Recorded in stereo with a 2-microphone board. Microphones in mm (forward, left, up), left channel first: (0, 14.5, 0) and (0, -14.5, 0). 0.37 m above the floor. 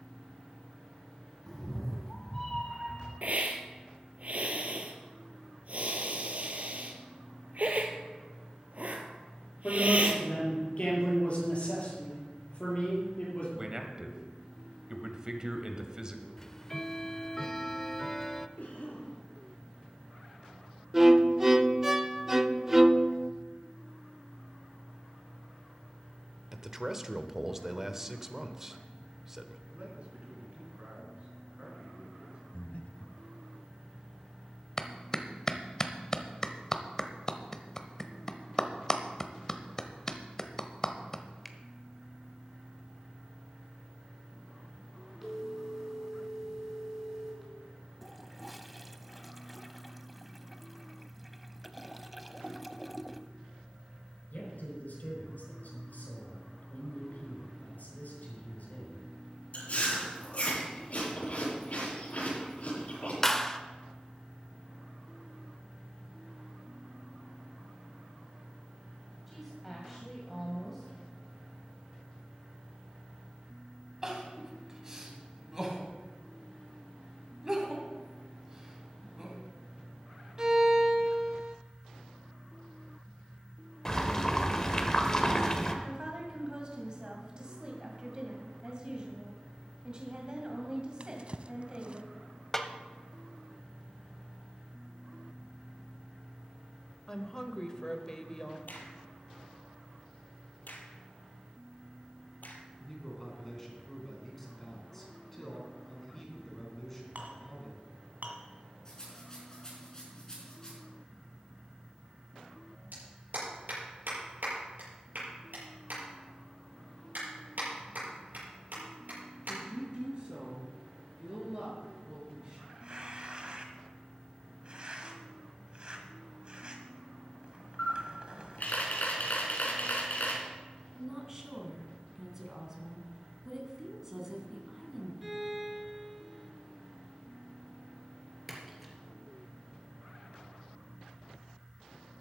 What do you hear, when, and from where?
1.5 s a cat meowing: 10° left (ahead or behind), 2.5 m; by 3.1 s 35° left (ahead or behind), 3 m
3.2 s a hiss: 55° right (ahead or behind), 1.6 m
9.6 s a man speaking: 50° left (ahead or behind), 7 m
13.6 s a man speaking: 30° right (ahead or behind), 1.7 m
16.4 s ticking: 15° left (ahead or behind), 0.5 m
18.6 s a cough: 60° left (ahead or behind), 6 m
20.9 s a violin: 15° right (ahead or behind), 0.5 m
26.5 s a man speaking: 15° right (ahead or behind), 1.0 m
29.7 s a man speaking: 45° right (ahead or behind), 4 m
32.5 s breathing: 55° left (ahead or behind), 0.9 m
34.8 s a clap: 20° left (ahead or behind), 1.0 m
41.5 s a finger snap: 5° left (ahead or behind), 1.0 m
45.2 s a phone ringing: 5° right (ahead or behind), 3 m
48.0 s a toilet flushing: centre (ahead or behind), 0.6 m
54.3 s a man speaking: 75° left (ahead or behind), 5 m
59.5 s chewing: 50° left (ahead or behind), 7 m
63.2 s a clap: 10° left (ahead or behind), 0.9 m
69.3 s a woman speaking: centre (ahead or behind), 2 m
74.0 s crying: 20° right (ahead or behind), 2.5 m
80.4 s a violin: 25° right (ahead or behind), 0.7 m
83.8 s boiling: 20° left (ahead or behind), 1.4 m
85.8 s a woman speaking: 30° right (ahead or behind), 2.0 m
91.0 s a drawer: 40° right (ahead or behind), 0.5 m
92.5 s a snare drum: 15° left (ahead or behind), 0.9 m
97.1 s a woman speaking: 20° left (ahead or behind), 1.2 m
98.7 s a crack: 75° left (ahead or behind), 1.8 m
102.8 s a man speaking: 10° left (ahead or behind), 3.5 m
107.2 s a clink: 70° right (ahead or behind), 2.0 m
108.8 s a rattle: 25° left (ahead or behind), 5 m
112.9 s a clap: 80° right, 7 m
119.5 s a woman speaking: 35° right (ahead or behind), 7 m
122.7 s tearing paper: 35° right (ahead or behind), 1.7 m
127.8 s a camera shutter: 70° left (ahead or behind), 3.5 m
130.9 s a woman speaking: 15° right (ahead or behind), 3 m
135.2 s a violin: centre (ahead or behind), 1.0 m
138.5 s a splash: 5° right (ahead or behind), 3 m